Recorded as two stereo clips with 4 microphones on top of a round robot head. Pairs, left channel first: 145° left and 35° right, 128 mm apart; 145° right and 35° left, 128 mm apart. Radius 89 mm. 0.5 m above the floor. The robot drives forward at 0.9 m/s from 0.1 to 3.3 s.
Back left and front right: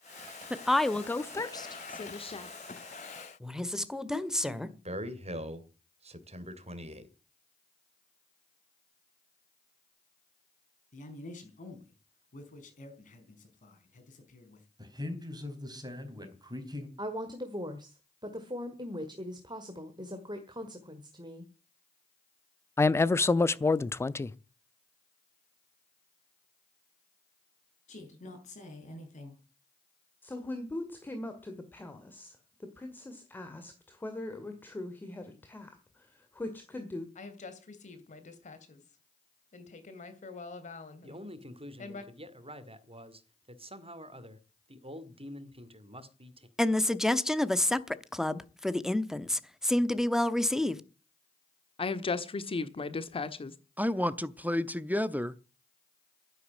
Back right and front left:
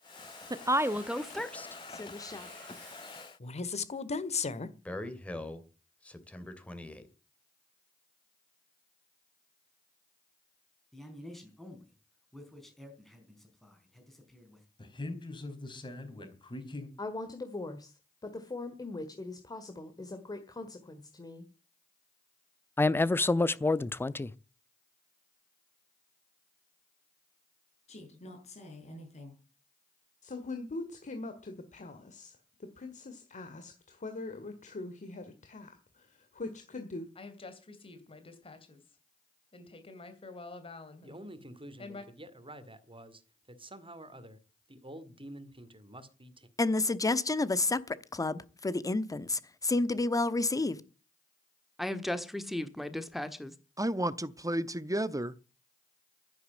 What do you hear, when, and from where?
0.5 s a woman speaking: 35° left, 1.2 m; by 2.5 s 165° left, 1.7 m
3.4 s a woman speaking: 120° right, 1.6 m
4.8 s a man speaking: 65° right, 2.5 m
10.9 s a man speaking: 125° left, 4.5 m
14.8 s a man speaking: 95° right, 4 m
17.0 s a woman speaking: 90° right, 1.7 m
22.8 s a man speaking: 175° left, 0.7 m
27.9 s a woman speaking: 175° left, 6 m
30.2 s a woman speaking: 140° right, 2.0 m
37.1 s a woman speaking: 170° left, 3 m
41.0 s a man speaking: 5° right, 2 m
46.6 s a woman speaking: 115° right, 1.1 m
51.8 s a woman speaking: 120° left, 1.4 m
53.8 s a man speaking: 25° left, 0.7 m